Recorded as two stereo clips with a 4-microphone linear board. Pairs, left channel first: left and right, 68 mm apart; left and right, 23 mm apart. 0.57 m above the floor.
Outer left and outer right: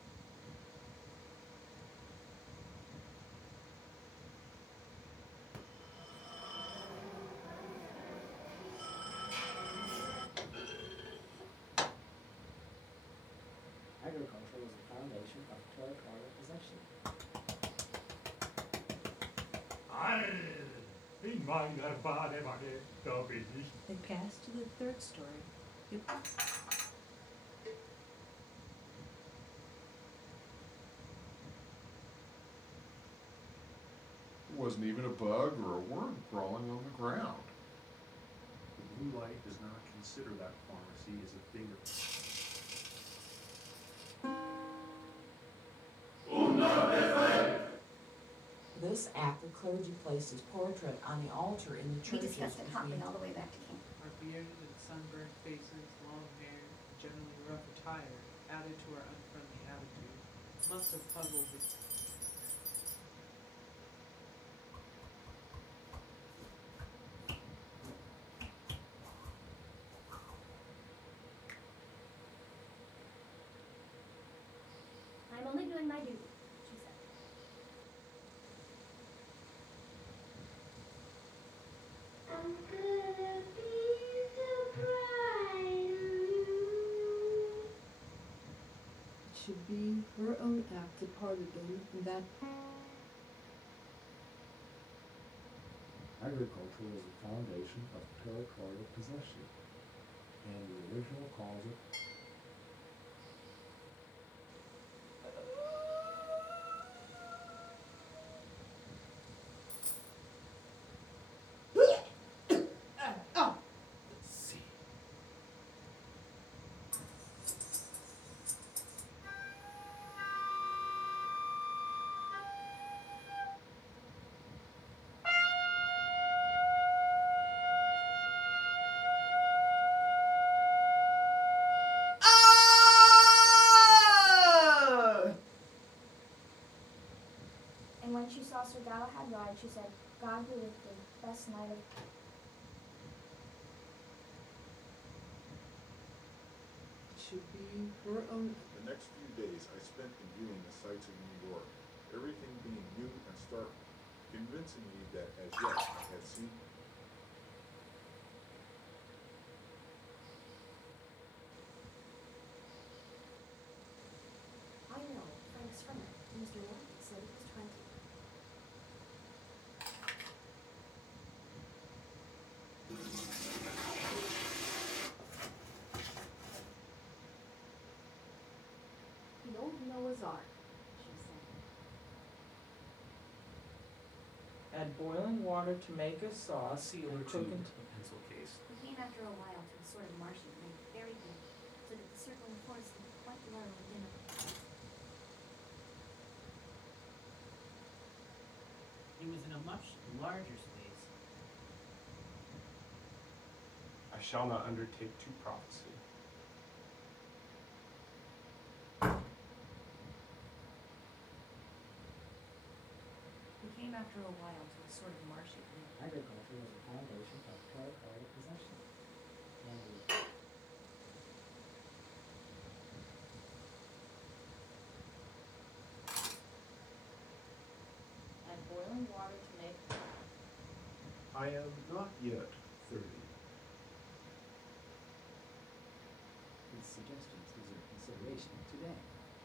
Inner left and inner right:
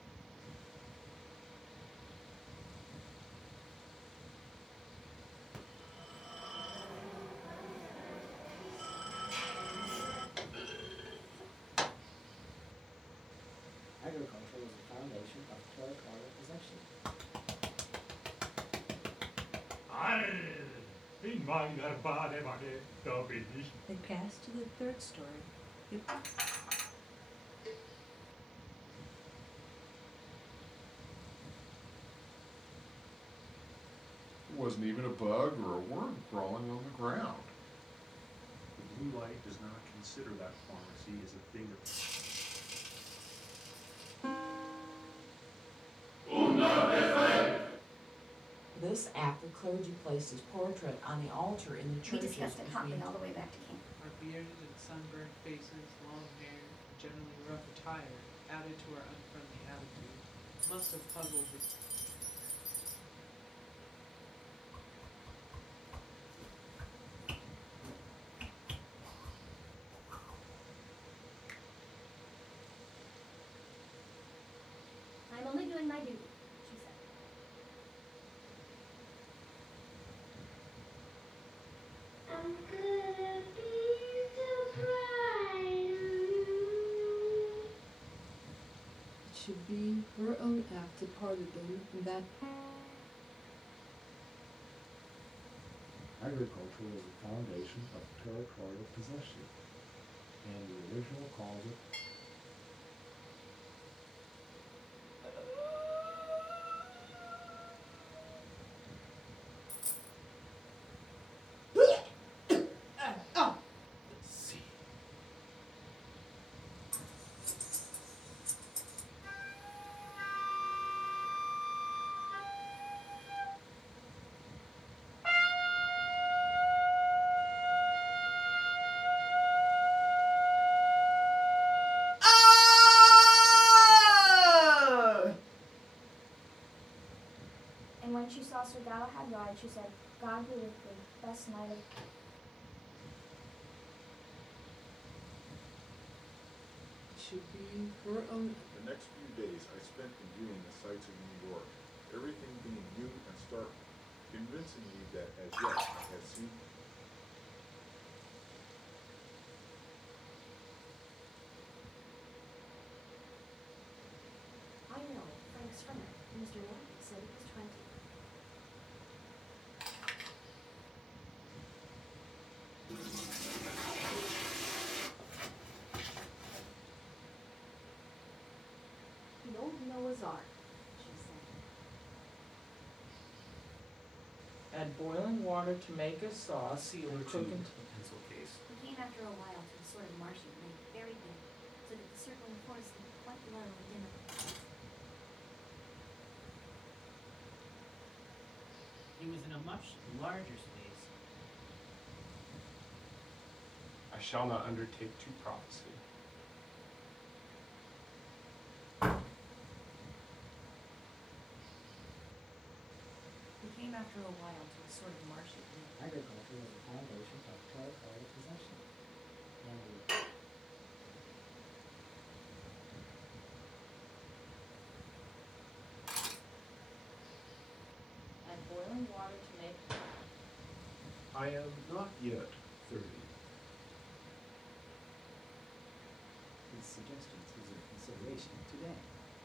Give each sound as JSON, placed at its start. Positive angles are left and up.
{"t": 5.5, "sound": "a phone ringing", "side_deg": -15, "distance_m": 1.3}
{"t": 10.4, "sound": "a clunk", "side_deg": -10, "distance_m": 1.3}
{"t": 14.0, "sound": "a man speaking", "side_deg": 10, "distance_m": 0.9}
{"t": 17.1, "sound": "a clap", "side_deg": -45, "distance_m": 0.6}
{"t": 19.9, "sound": "singing", "side_deg": 40, "distance_m": 0.6}
{"t": 23.9, "sound": "a woman speaking", "side_deg": -5, "distance_m": 0.6}
{"t": 26.1, "sound": "a doorbell", "side_deg": 15, "distance_m": 1.1}
{"t": 27.6, "sound": "a cowbell", "side_deg": -30, "distance_m": 1.1}
{"t": 34.5, "sound": "a man speaking", "side_deg": -5, "distance_m": 0.7}
{"t": 38.8, "sound": "a man speaking", "side_deg": 0, "distance_m": 1.0}
{"t": 41.9, "sound": "frying", "side_deg": -5, "distance_m": 1.5}
{"t": 44.2, "sound": "a guitar", "side_deg": 50, "distance_m": 1.1}
{"t": 46.3, "sound": "a shout", "side_deg": -45, "distance_m": 1.8}
{"t": 48.8, "sound": "a woman speaking", "side_deg": -35, "distance_m": 1.1}
{"t": 52.1, "sound": "a woman speaking", "side_deg": 10, "distance_m": 1.2}
{"t": 54.0, "sound": "a woman speaking", "side_deg": 30, "distance_m": 0.7}
{"t": 60.6, "sound": "keys jangling", "side_deg": -5, "distance_m": 0.7}
{"t": 64.7, "sound": "a whoosh", "side_deg": -60, "distance_m": 0.7}
{"t": 71.5, "sound": "a finger snap", "side_deg": 20, "distance_m": 0.6}
{"t": 75.3, "sound": "a woman speaking", "side_deg": -25, "distance_m": 1.0}
{"t": 82.3, "sound": "singing", "side_deg": 25, "distance_m": 1.6}
{"t": 89.3, "sound": "a woman speaking", "side_deg": 20, "distance_m": 0.6}
{"t": 92.4, "sound": "a piano", "side_deg": 10, "distance_m": 1.0}
{"t": 96.2, "sound": "a man speaking", "side_deg": 40, "distance_m": 1.7}
{"t": 101.9, "sound": "a bell", "side_deg": 80, "distance_m": 0.5}
{"t": 105.1, "sound": "breathing", "side_deg": -30, "distance_m": 0.5}
{"t": 109.7, "sound": "a dropped coin", "side_deg": 15, "distance_m": 0.6}
{"t": 111.8, "sound": "a shout", "side_deg": -15, "distance_m": 0.8}
{"t": 114.2, "sound": "whispering", "side_deg": -35, "distance_m": 1.0}
{"t": 116.9, "sound": "scissors", "side_deg": -20, "distance_m": 1.7}
{"t": 119.2, "sound": "a flute", "side_deg": 15, "distance_m": 0.9}
{"t": 125.2, "sound": "a trumpet", "side_deg": 0, "distance_m": 1.6}
{"t": 132.2, "sound": "a scream", "side_deg": -5, "distance_m": 0.7}
{"t": 138.0, "sound": "a woman speaking", "side_deg": -10, "distance_m": 1.2}
{"t": 141.9, "sound": "a microwave", "side_deg": -55, "distance_m": 1.7}
{"t": 147.1, "sound": "a woman speaking", "side_deg": -15, "distance_m": 1.0}
{"t": 148.7, "sound": "a man speaking", "side_deg": 5, "distance_m": 1.3}
{"t": 155.5, "sound": "a splash", "side_deg": -5, "distance_m": 1.6}
{"t": 161.8, "sound": "ticking", "side_deg": -25, "distance_m": 0.5}
{"t": 164.9, "sound": "a woman speaking", "side_deg": -35, "distance_m": 1.5}
{"t": 169.8, "sound": "chewing", "side_deg": -30, "distance_m": 0.6}
{"t": 172.9, "sound": "a toilet flushing", "side_deg": 10, "distance_m": 0.6}
{"t": 175.2, "sound": "scissors", "side_deg": -55, "distance_m": 1.4}
{"t": 179.4, "sound": "a woman speaking", "side_deg": 15, "distance_m": 0.6}
{"t": 184.7, "sound": "a woman speaking", "side_deg": -30, "distance_m": 1.4}
{"t": 186.7, "sound": "a man speaking", "side_deg": 10, "distance_m": 0.9}
{"t": 188.7, "sound": "a woman speaking", "side_deg": 15, "distance_m": 0.8}
{"t": 194.3, "sound": "a camera shutter", "side_deg": -20, "distance_m": 1.7}
{"t": 199.2, "sound": "a man speaking", "side_deg": -30, "distance_m": 1.1}
{"t": 204.1, "sound": "a man speaking", "side_deg": 35, "distance_m": 1.6}
{"t": 209.0, "sound": "a door slam", "side_deg": -5, "distance_m": 1.5}
{"t": 213.6, "sound": "a woman speaking", "side_deg": 10, "distance_m": 0.7}
{"t": 216.0, "sound": "a man speaking", "side_deg": 25, "distance_m": 1.2}
{"t": 220.1, "sound": "dishes clattering", "side_deg": -20, "distance_m": 0.8}
{"t": 226.1, "sound": "a camera shutter", "side_deg": -10, "distance_m": 1.5}
{"t": 228.4, "sound": "a woman speaking", "side_deg": -10, "distance_m": 1.6}
{"t": 229.9, "sound": "a gunshot", "side_deg": -35, "distance_m": 1.2}
{"t": 231.3, "sound": "a man speaking", "side_deg": 40, "distance_m": 1.2}
{"t": 236.7, "sound": "a man speaking", "side_deg": 15, "distance_m": 0.6}